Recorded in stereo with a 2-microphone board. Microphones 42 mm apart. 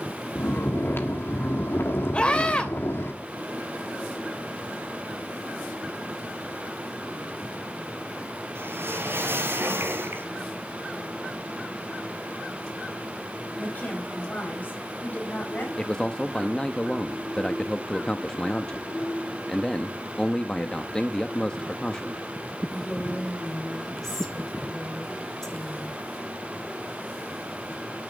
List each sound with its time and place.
0.3 s snoring: 65° left (ahead or behind), 1.4 m
2.1 s a scream: 25° left (ahead or behind), 3 m
8.6 s a whoosh: 65° right (ahead or behind), 3 m
13.6 s a woman speaking: 45° left (ahead or behind), 5.5 m
15.8 s a man speaking: 15° left (ahead or behind), 0.7 m
22.7 s a woman speaking: 10° left (ahead or behind), 4 m